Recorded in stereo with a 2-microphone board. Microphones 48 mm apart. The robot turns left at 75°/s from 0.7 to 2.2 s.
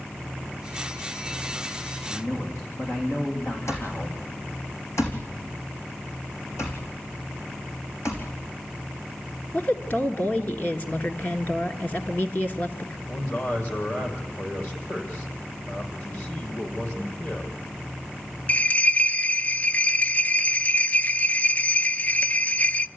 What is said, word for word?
I know it, but I know not how. What a dull boy he is, muttered Pandora, as Epimetheus left the... One's eyes are apt to play us tricks, after to see what wasn't there.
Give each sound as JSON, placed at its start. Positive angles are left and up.
{"t": 2.1, "sound": "a man speaking", "side_deg": 80, "distance_m": 8.5}
{"t": 3.7, "sound": "an alarm clock", "side_deg": 80, "distance_m": 3.5}
{"t": 9.5, "sound": "a woman speaking", "side_deg": 45, "distance_m": 1.9}
{"t": 13.1, "sound": "a man speaking", "side_deg": 50, "distance_m": 5.5}
{"t": 18.5, "sound": "a bell", "side_deg": 35, "distance_m": 0.5}